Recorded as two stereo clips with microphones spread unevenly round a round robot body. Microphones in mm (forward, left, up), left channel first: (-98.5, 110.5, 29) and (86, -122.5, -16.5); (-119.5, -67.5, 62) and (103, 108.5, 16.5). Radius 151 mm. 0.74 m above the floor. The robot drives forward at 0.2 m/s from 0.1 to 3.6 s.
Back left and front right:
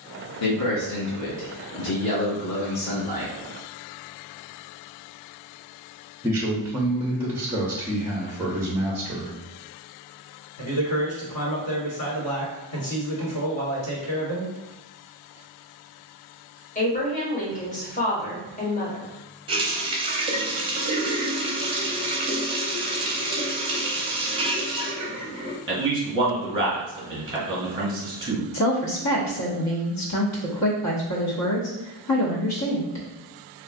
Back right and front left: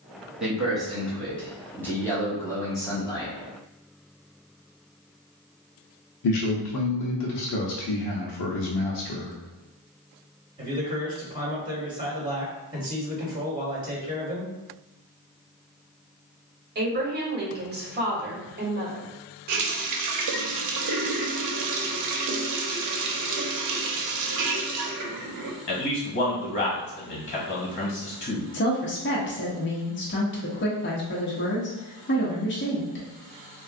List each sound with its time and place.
0.4 s a man speaking: 115° left, 1.5 m; by 3.4 s 140° left, 1.8 m
6.2 s a man speaking: 125° right, 0.6 m
10.6 s a man speaking: 105° left, 1.8 m
16.8 s a woman speaking: 60° left, 1.1 m
19.5 s a running tap: 20° left, 0.6 m
25.7 s a man speaking: 105° right, 1.3 m
28.5 s a woman speaking: 165° left, 1.0 m